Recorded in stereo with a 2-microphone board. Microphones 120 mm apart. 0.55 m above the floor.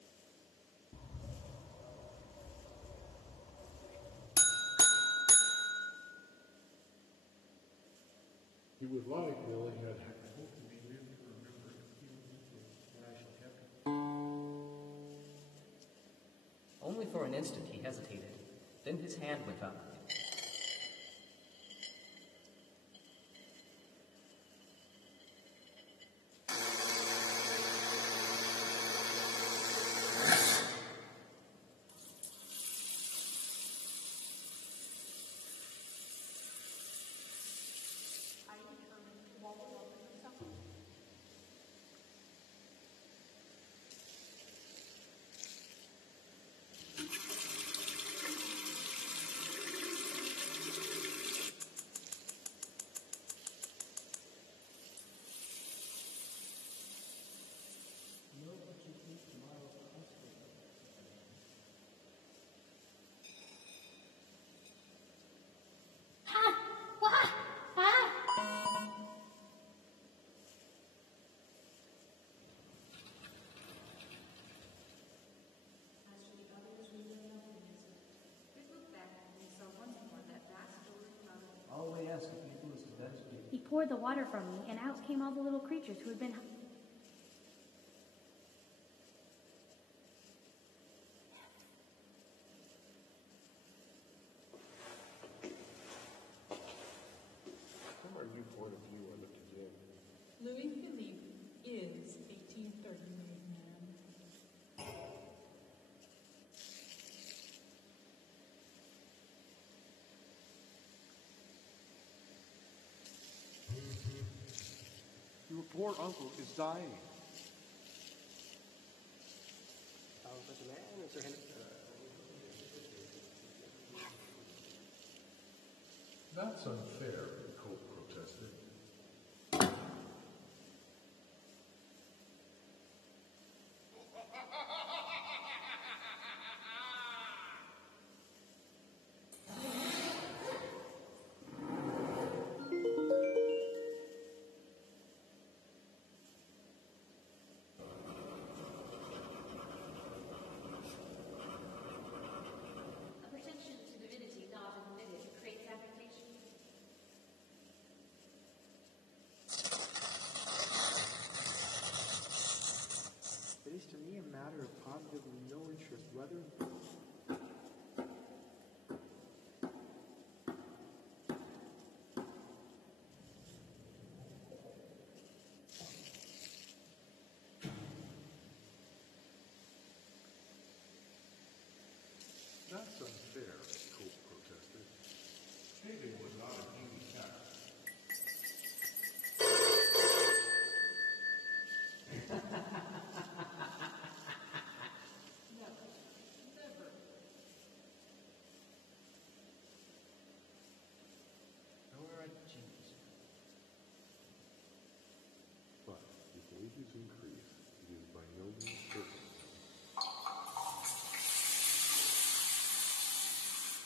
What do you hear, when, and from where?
0.9 s a bird: 60° left (ahead or behind), 3.5 m
4.4 s a buzzer: 30° left (ahead or behind), 1.2 m
8.8 s a man speaking: 60° right (ahead or behind), 1.4 m
10.2 s a man speaking: 20° right (ahead or behind), 4.5 m
13.9 s a guitar: 50° right (ahead or behind), 0.6 m
16.8 s a man speaking: 5° right (ahead or behind), 2 m
20.1 s a dropped coin: 85° right, 1.3 m
26.5 s a buzzer: 35° right (ahead or behind), 2 m
31.9 s a running tap: 60° right (ahead or behind), 1.5 m
38.5 s a woman speaking: 20° right (ahead or behind), 3.5 m
40.4 s tapping: 15° left (ahead or behind), 4.5 m
46.8 s a running tap: 10° right (ahead or behind), 0.6 m
51.6 s scissors: 5° left (ahead or behind), 0.8 m
54.6 s a running tap: 60° right (ahead or behind), 1.4 m
58.3 s a man speaking: 25° left (ahead or behind), 4 m
63.2 s a dropped coin: 30° left (ahead or behind), 5.5 m
66.3 s a scream: 40° right (ahead or behind), 1.6 m
68.3 s an alarm: 20° right (ahead or behind), 1.2 m
72.4 s typing on a keyboard: 65° left (ahead or behind), 4.5 m
76.0 s a woman speaking: 70° right (ahead or behind), 7 m
78.5 s a woman speaking: 10° left (ahead or behind), 7 m
81.7 s a man speaking: 60° right (ahead or behind), 3.5 m
83.5 s a woman speaking: 5° left (ahead or behind), 0.8 m
91.3 s whispering: 30° right (ahead or behind), 3 m
94.5 s footsteps: 10° left (ahead or behind), 6 m; by 97.9 s 10° right (ahead or behind), 6.5 m
98.0 s a man speaking: 60° left (ahead or behind), 1.7 m
100.4 s a woman speaking: 50° left (ahead or behind), 2 m
104.8 s a clunk: 5° right (ahead or behind), 5.5 m
113.7 s a phone buzzing: 15° left (ahead or behind), 1.9 m
115.5 s a man speaking: 15° right (ahead or behind), 0.6 m
120.2 s a man speaking: 10° left (ahead or behind), 1.2 m
121.5 s a man speaking: 40° right (ahead or behind), 6 m
123.9 s whispering: 20° left (ahead or behind), 0.8 m
126.3 s a man speaking: 60° right (ahead or behind), 3 m
129.5 s a door slam: 40° left (ahead or behind), 0.7 m
133.9 s laughter: centre (ahead or behind), 3.5 m
139.3 s a zipper: 50° right (ahead or behind), 7.5 m
142.6 s a ringtone: 70° right (ahead or behind), 0.8 m
147.8 s writing: 75° right (ahead or behind), 1.5 m
153.2 s a woman speaking: 10° right (ahead or behind), 8 m
159.5 s tearing paper: 35° right (ahead or behind), 0.5 m
163.7 s a man speaking: 5° right (ahead or behind), 1.5 m
166.6 s hammering: 35° right (ahead or behind), 2.0 m
173.0 s a splash: 45° right (ahead or behind), 6 m
177.6 s an explosion: 50° right (ahead or behind), 5.5 m
182.7 s a man speaking: 5° right (ahead or behind), 1.2 m
185.8 s a man speaking: 75° right (ahead or behind), 3.5 m
187.9 s cutlery clinking: 25° right (ahead or behind), 0.7 m
189.4 s a phone ringing: 25° left (ahead or behind), 0.9 m
192.1 s laughter: 30° left (ahead or behind), 2.5 m
195.5 s a woman speaking: 50° right (ahead or behind), 5.5 m
201.9 s a man speaking: 10° right (ahead or behind), 2.5 m
205.9 s a man speaking: 40° right (ahead or behind), 1.1 m
208.6 s dripping: 60° right (ahead or behind), 5 m
210.5 s a running tap: 30° right (ahead or behind), 8 m